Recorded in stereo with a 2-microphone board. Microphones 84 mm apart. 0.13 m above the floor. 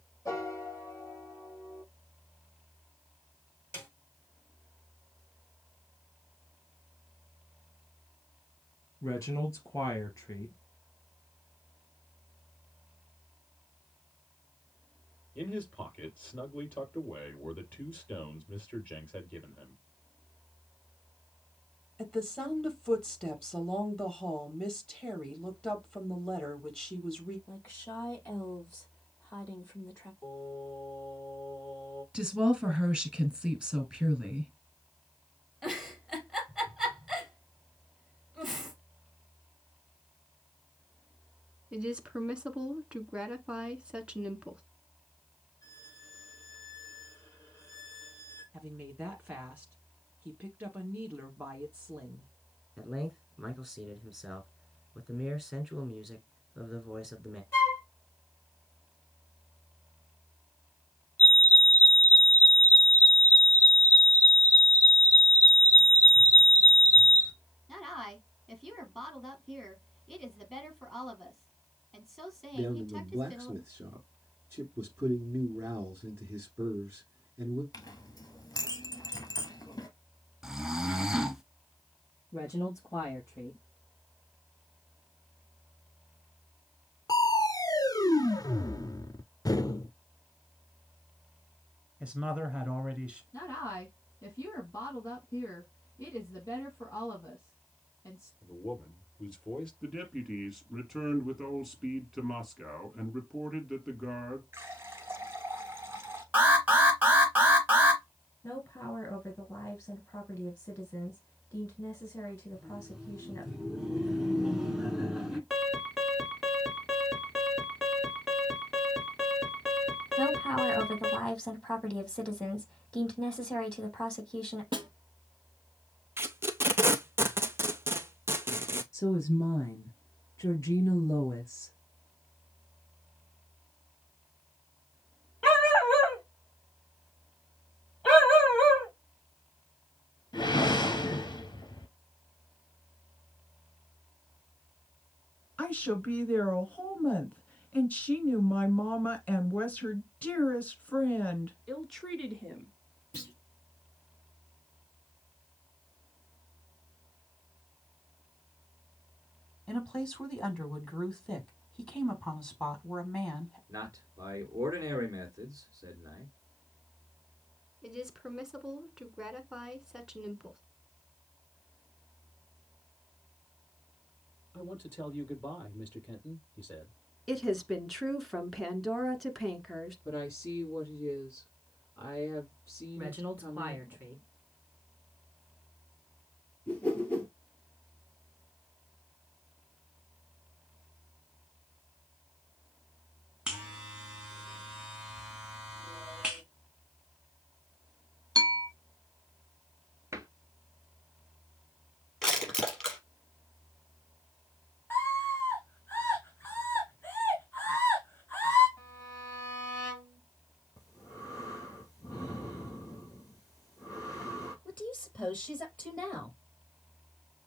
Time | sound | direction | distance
0.2 | a piano | 35° left (ahead or behind) | 4.5 m
3.7 | a snare drum | 25° left (ahead or behind) | 5 m
9.0 | a man speaking | 40° left (ahead or behind) | 3 m
15.3 | a man speaking | 20° left (ahead or behind) | 3.5 m
22.0 | a woman speaking | 10° left (ahead or behind) | 3 m
27.5 | a woman speaking | 25° left (ahead or behind) | 5 m
30.2 | singing | 30° left (ahead or behind) | 5 m
32.1 | a woman speaking | 10° right (ahead or behind) | 1.7 m
35.6 | a giggle | centre (ahead or behind) | 2.5 m
41.7 | a woman speaking | 15° right (ahead or behind) | 1.1 m
45.6 | a violin | 35° left (ahead or behind) | 4 m
48.5 | a woman speaking | 15° right (ahead or behind) | 1.2 m
52.8 | a man speaking | 5° right (ahead or behind) | 1.7 m
57.5 | a flute | 25° left (ahead or behind) | 3.5 m
61.2 | a fire alarm | 15° left (ahead or behind) | 3 m
67.7 | a woman speaking | 5° left (ahead or behind) | 3 m
72.5 | a man speaking | 25° right (ahead or behind) | 1.5 m
77.7 | a clink | 45° left (ahead or behind) | 1.2 m
80.4 | snoring | 5° right (ahead or behind) | 0.6 m
82.3 | a man speaking | 40° left (ahead or behind) | 4 m
87.1 | crushing | 45° left (ahead or behind) | 0.5 m
92.0 | a man speaking | 10° right (ahead or behind) | 1.5 m
93.3 | a woman speaking | 35° left (ahead or behind) | 3.5 m
98.4 | a man speaking | 10° left (ahead or behind) | 3 m
99.8 | a man speaking | centre (ahead or behind) | 3 m
104.5 | a running tap | 25° right (ahead or behind) | 1.4 m
106.3 | an alarm | 20° right (ahead or behind) | 2.5 m
108.4 | a woman speaking | 30° left (ahead or behind) | 1.9 m
112.5 | laughter | 5° right (ahead or behind) | 1.5 m
115.5 | an alarm | centre (ahead or behind) | 2 m
120.2 | a woman speaking | 15° left (ahead or behind) | 4 m
124.7 | a snare drum | 70° right (ahead or behind) | 1.1 m
126.2 | tape being pulled | 30° right (ahead or behind) | 0.5 m
128.9 | a woman speaking | 35° left (ahead or behind) | 2 m
135.4 | a dog barking | 15° left (ahead or behind) | 3.5 m
140.3 | a whoosh | 60° left (ahead or behind) | 0.9 m
145.6 | a woman speaking | 15° left (ahead or behind) | 1.5 m
151.7 | a woman speaking | 5° left (ahead or behind) | 1.8 m
153.1 | a clunk | 30° left (ahead or behind) | 4.5 m
159.7 | a woman speaking | 10° left (ahead or behind) | 3.5 m
163.7 | a man speaking | 40° right (ahead or behind) | 2 m
167.8 | a woman speaking | 5° right (ahead or behind) | 1.1 m
174.5 | a man speaking | 20° left (ahead or behind) | 3.5 m
177.3 | a woman speaking | centre (ahead or behind) | 1.4 m
180.1 | a woman speaking | 35° left (ahead or behind) | 4 m
183.0 | a man speaking | 20° right (ahead or behind) | 1.7 m
186.7 | a whoosh | 15° left (ahead or behind) | 1.6 m
193.5 | a buzzer | 10° right (ahead or behind) | 2 m
198.3 | a bell | 55° right (ahead or behind) | 1.1 m
200.1 | a cupboard door | 35° right (ahead or behind) | 1.3 m
202.2 | crushing | 10° left (ahead or behind) | 3.5 m
204.9 | a scream | 25° left (ahead or behind) | 1.7 m
208.8 | a violin | 30° left (ahead or behind) | 4 m
210.8 | breathing | 40° left (ahead or behind) | 4 m
214.7 | a woman speaking | 15° left (ahead or behind) | 4 m